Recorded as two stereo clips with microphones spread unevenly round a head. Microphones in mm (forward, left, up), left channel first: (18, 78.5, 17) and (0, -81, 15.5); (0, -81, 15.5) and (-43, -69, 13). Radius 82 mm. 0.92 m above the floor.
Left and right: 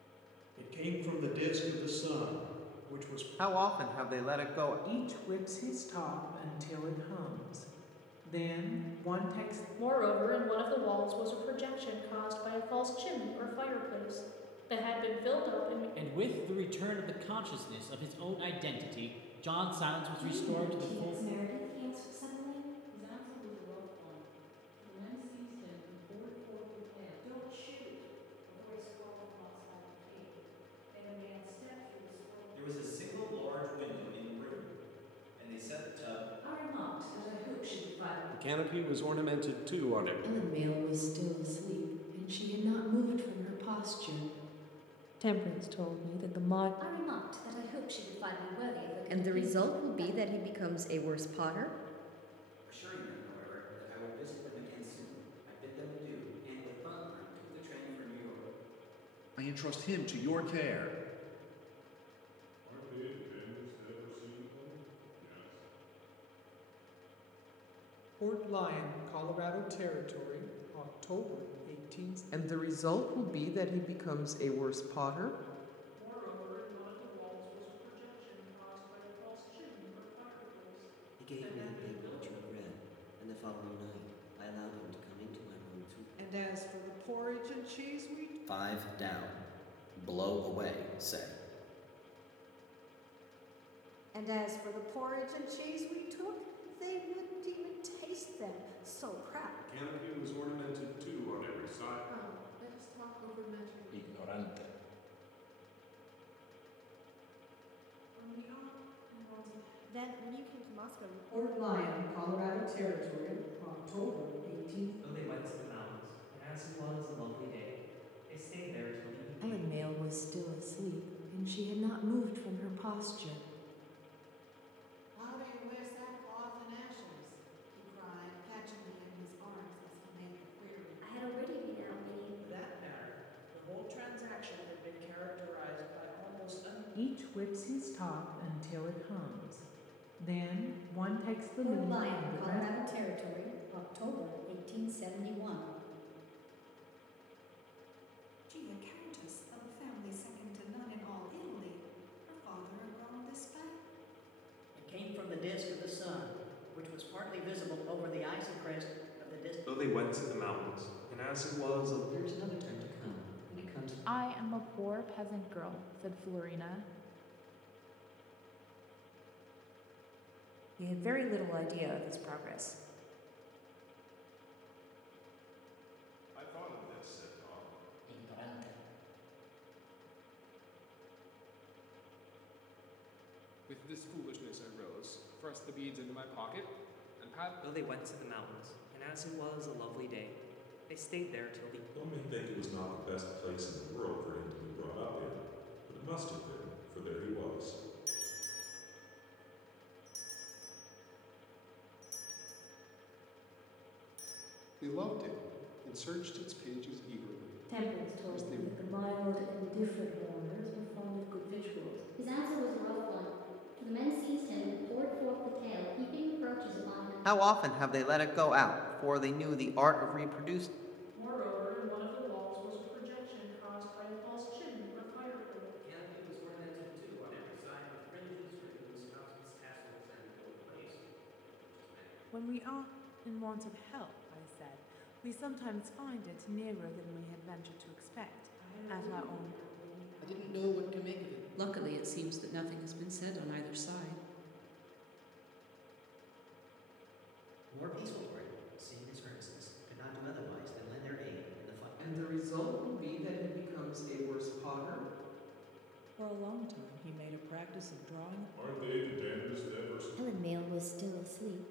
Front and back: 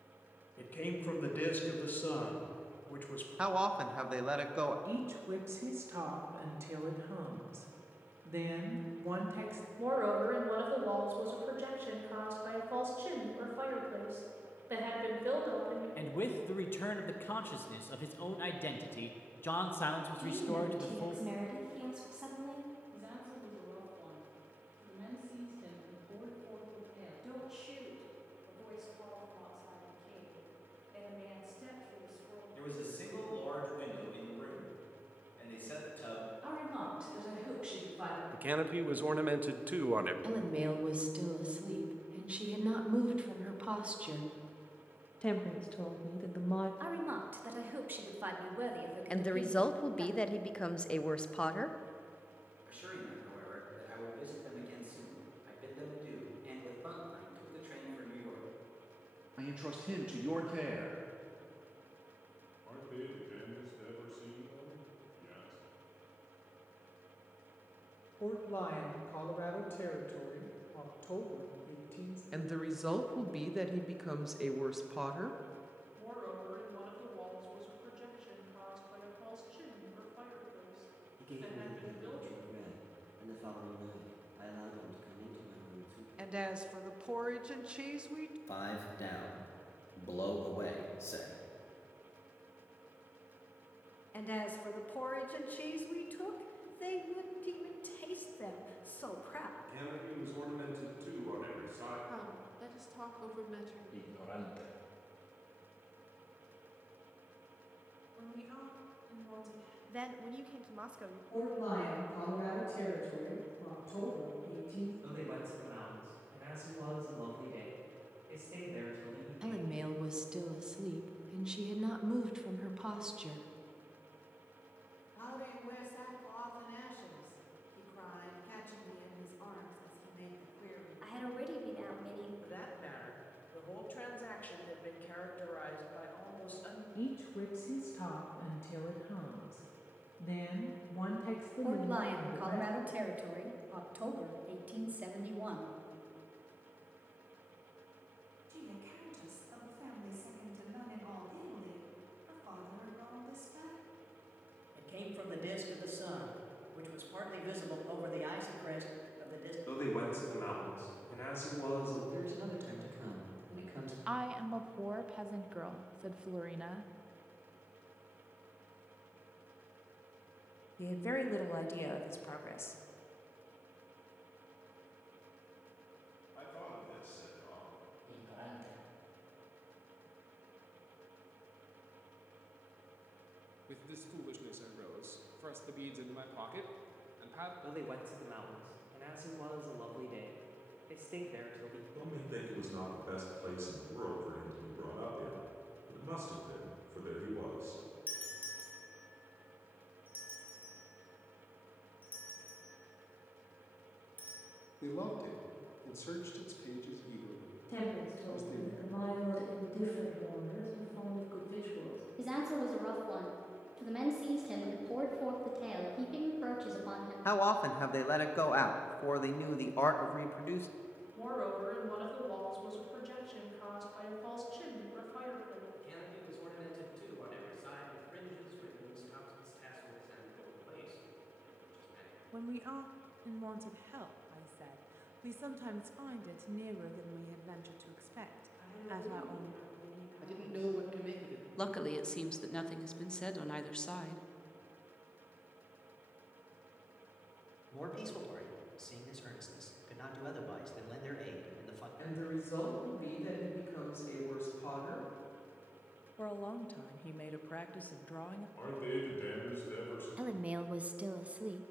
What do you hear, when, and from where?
0.6 s a man speaking: 50° right, 1.5 m
3.4 s a man speaking: 160° right, 0.6 m
4.8 s a woman speaking: 155° left, 1.2 m
9.8 s a woman speaking: 135° left, 1.4 m
16.0 s a man speaking: 45° right, 0.7 m
20.2 s a woman speaking: 140° right, 1.2 m
22.9 s a woman speaking: 155° right, 1.7 m
27.2 s a woman speaking: 120° right, 2 m
32.5 s a man speaking: 60° right, 3.5 m
36.4 s a woman speaking: 130° right, 2.5 m
38.3 s a man speaking: 150° right, 0.6 m
40.2 s a woman speaking: 140° right, 1.3 m
45.2 s a woman speaking: 40° left, 0.5 m
46.8 s a woman speaking: 160° right, 1.3 m
49.1 s a woman speaking: 80° right, 0.5 m
52.7 s a man speaking: 145° right, 3.5 m
59.4 s a man speaking: 100° left, 0.6 m
62.7 s a man speaking: 105° right, 1.6 m
68.2 s a woman speaking: 35° left, 0.9 m
72.3 s a woman speaking: 100° left, 0.5 m
76.0 s a woman speaking: 125° right, 1.9 m
81.2 s a man speaking: 130° left, 1.0 m
86.2 s a woman speaking: 135° right, 0.8 m
88.5 s a man speaking: 15° left, 1.0 m
94.1 s a woman speaking: 40° right, 1.0 m
99.6 s a man speaking: 140° left, 2 m
102.1 s a woman speaking: 110° right, 1.2 m
103.9 s a man speaking: 40° left, 0.6 m
108.2 s a woman speaking: 110° right, 3.5 m
109.9 s a woman speaking: 140° right, 0.6 m
111.3 s a woman speaking: 5° right, 3 m
115.0 s a man speaking: 175° right, 4 m
119.4 s a woman speaking: 150° right, 0.9 m
125.2 s a woman speaking: 45° right, 1.9 m
131.0 s a woman speaking: 120° right, 2 m
132.4 s a woman speaking: 60° right, 1.6 m
136.9 s a woman speaking: 10° left, 0.7 m
141.6 s a woman speaking: 145° right, 1.5 m
148.5 s a woman speaking: 135° left, 1.6 m
154.8 s a man speaking: straight behind, 1.7 m
159.7 s a man speaking: straight ahead, 1.3 m
162.1 s a man speaking: 170° left, 2.5 m
164.1 s a woman speaking: 170° right, 0.5 m
170.8 s a woman speaking: 25° right, 0.8 m
176.3 s a man speaking: 5° left, 1.3 m
178.1 s a man speaking: 145° left, 1.7 m
183.7 s a man speaking: 165° left, 0.8 m
187.6 s a man speaking: 110° left, 0.8 m
191.9 s a man speaking: 140° left, 2.5 m
198.1 s a doorbell: 55° right, 2.5 m
204.8 s a man speaking: 10° right, 1.3 m
207.7 s a woman speaking: 20° right, 1.8 m
212.2 s a woman speaking: 120° right, 1.4 m
217.2 s a man speaking: 10° right, 0.5 m
221.2 s a woman speaking: 105° right, 2.5 m
225.8 s a man speaking: 85° right, 3.5 m
232.3 s a woman speaking: 160° left, 0.5 m
238.6 s a woman speaking: 50° right, 3 m
240.2 s a man speaking: 125° left, 1.1 m
241.6 s a woman speaking: 85° right, 0.7 m
247.7 s a man speaking: 90° right, 1.9 m
252.0 s a woman speaking: 30° right, 2 m
256.2 s a woman speaking: 60° right, 0.7 m
258.6 s a man speaking: 45° right, 3 m
260.2 s a woman speaking: 140° right, 0.5 m